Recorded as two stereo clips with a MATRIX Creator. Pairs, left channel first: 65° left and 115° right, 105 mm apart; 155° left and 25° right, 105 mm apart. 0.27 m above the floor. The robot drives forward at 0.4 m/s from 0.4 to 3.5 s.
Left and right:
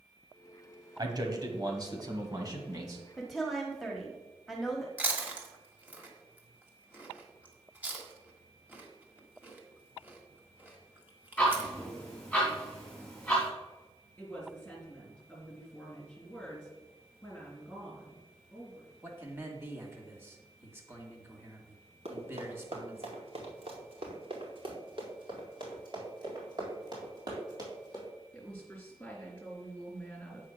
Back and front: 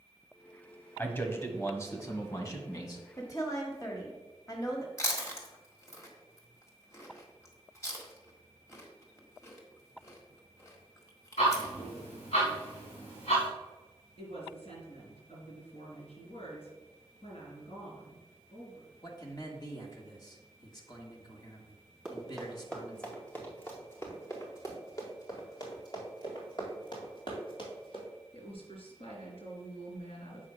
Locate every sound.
1.0 s a man speaking: 140° right, 1.3 m; by 3.0 s 160° right, 1.9 m
3.2 s a woman speaking: 160° left, 1.3 m
5.0 s chewing: 170° right, 1.6 m
11.4 s ticking: 155° left, 4 m
14.2 s a woman speaking: 150° left, 4 m
19.0 s a man speaking: 170° right, 1.8 m
22.1 s running footsteps: 110° right, 3.5 m; by 28.1 s 170° right, 6.5 m
28.3 s a woman speaking: 145° left, 3 m